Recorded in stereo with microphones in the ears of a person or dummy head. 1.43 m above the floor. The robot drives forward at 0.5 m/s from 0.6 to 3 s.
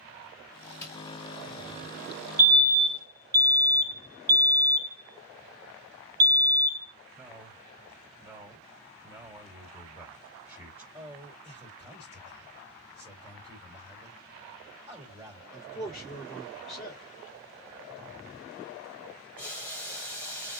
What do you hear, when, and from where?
0.8 s tapping: 15° left (ahead or behind), 1.5 m
2.4 s a fire alarm: 35° right (ahead or behind), 0.9 m
7.2 s a man speaking: 10° right (ahead or behind), 1.9 m
10.9 s a man speaking: 10° right (ahead or behind), 1.9 m
15.5 s a man speaking: centre (ahead or behind), 1.7 m
19.4 s boiling: 15° left (ahead or behind), 1.8 m